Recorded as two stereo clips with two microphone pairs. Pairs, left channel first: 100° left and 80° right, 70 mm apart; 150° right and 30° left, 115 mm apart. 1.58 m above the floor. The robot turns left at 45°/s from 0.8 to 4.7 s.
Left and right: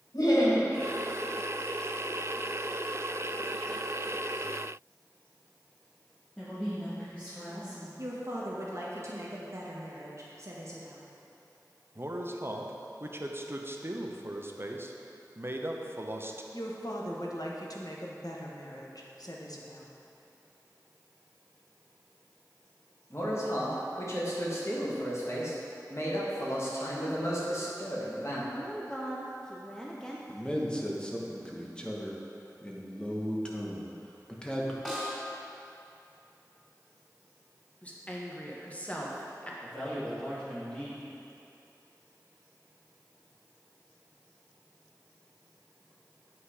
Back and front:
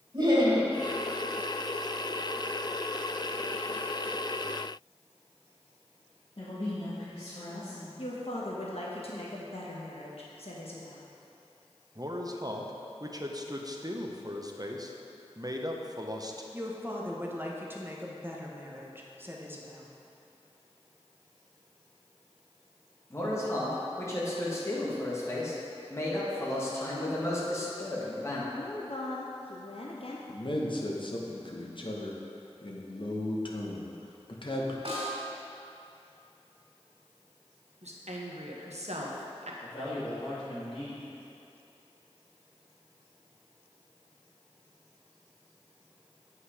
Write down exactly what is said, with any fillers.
There will be no peace for us. And your father would like you to make a better marriage, said Isabel. Nora's heart, which had stood still for a space, made up for lost. Your father would like you to make a better marriage, said Isabel. Nora's heart, which had stood still for a space, made up for lost time with the most disturbing abandon. The men said something to each other in a low tone, but Tad was angry at herself. I value the heart in me.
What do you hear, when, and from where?
0.1 s laughter: 75° left, 2.0 m
6.4 s a woman speaking: 170° left, 2 m
8.0 s a woman speaking: 125° right, 1.7 m
11.9 s a man speaking: 30° right, 0.7 m
16.5 s a woman speaking: 100° left, 1.0 m
23.1 s a man speaking: 145° left, 1.6 m
28.5 s a woman speaking: straight behind, 0.7 m
30.3 s a man speaking: 175° left, 1.1 m
34.9 s a snare drum: 15° left, 2.5 m
37.8 s a woman speaking: 30° left, 1.2 m
39.6 s a man speaking: 170° left, 3 m